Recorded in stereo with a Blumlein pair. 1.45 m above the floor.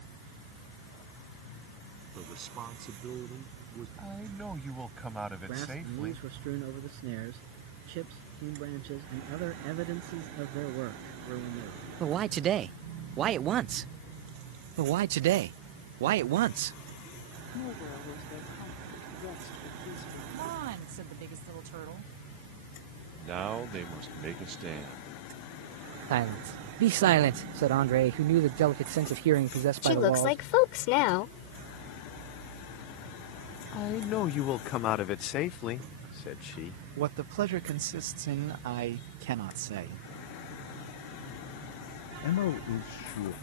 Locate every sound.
2.1 s a man speaking: 25° right
4.0 s a man speaking: 5° right
5.5 s a man speaking: 45° right
12.0 s a man speaking: 30° right
14.8 s a man speaking: 55° right
17.5 s a woman speaking: 45° left
20.3 s a woman speaking: 55° right
23.2 s a man speaking: 30° right
26.1 s a man speaking: 55° right
29.8 s a woman speaking: 45° left
33.7 s a man speaking: 35° left
37.0 s a man speaking: 55° right
42.2 s a man speaking: 55° left